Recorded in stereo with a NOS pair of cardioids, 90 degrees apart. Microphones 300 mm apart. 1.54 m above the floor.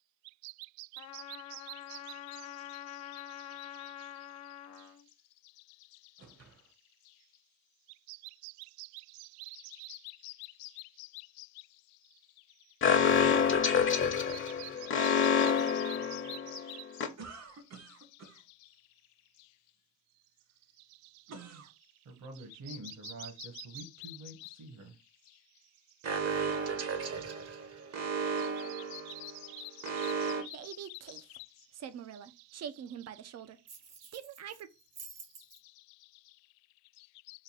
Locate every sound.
1.0 s a trumpet: 55° left, 0.6 m
6.2 s a whoosh: 60° right, 1.3 m
12.8 s an alarm: 45° left, 1.0 m
17.2 s a cough: 60° right, 1.6 m
22.1 s a man speaking: 60° right, 1.5 m
26.0 s an alarm: 55° right, 1.1 m
30.5 s a woman speaking: 60° right, 0.7 m
33.7 s keys jangling: 65° right, 1.4 m